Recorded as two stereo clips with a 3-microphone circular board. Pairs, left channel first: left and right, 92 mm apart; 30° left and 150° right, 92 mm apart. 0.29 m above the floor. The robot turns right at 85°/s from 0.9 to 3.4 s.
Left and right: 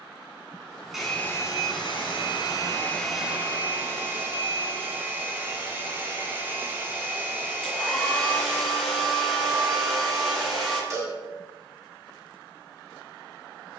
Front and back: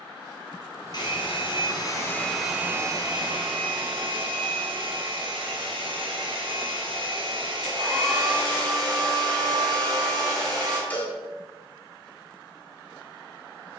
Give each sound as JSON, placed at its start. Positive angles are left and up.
{"t": 0.9, "sound": "a hair dryer", "azimuth_deg": -5, "distance_m": 1.6}
{"t": 7.6, "sound": "a hair dryer", "azimuth_deg": 180, "distance_m": 3.5}
{"t": 10.9, "sound": "a cowbell", "azimuth_deg": -40, "distance_m": 2.5}